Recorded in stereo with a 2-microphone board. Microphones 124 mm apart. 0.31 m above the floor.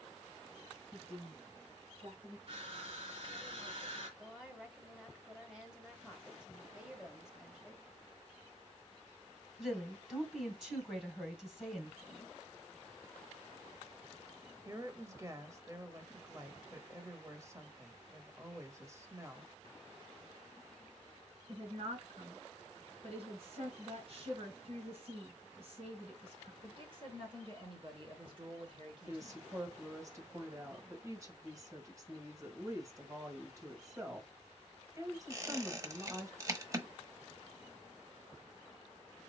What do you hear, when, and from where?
0.9 s a woman speaking: 50° right (ahead or behind), 2.5 m
2.5 s crushing: 50° right (ahead or behind), 2 m
4.2 s a woman speaking: 5° right (ahead or behind), 1.9 m
9.6 s a woman speaking: 5° right (ahead or behind), 2.5 m
14.7 s a woman speaking: 25° right (ahead or behind), 1.0 m
21.5 s a woman speaking: 50° right (ahead or behind), 3 m
26.6 s a woman speaking: 40° right (ahead or behind), 3 m
29.1 s a woman speaking: 25° right (ahead or behind), 2.0 m
35.3 s a squeak: 25° right (ahead or behind), 1.1 m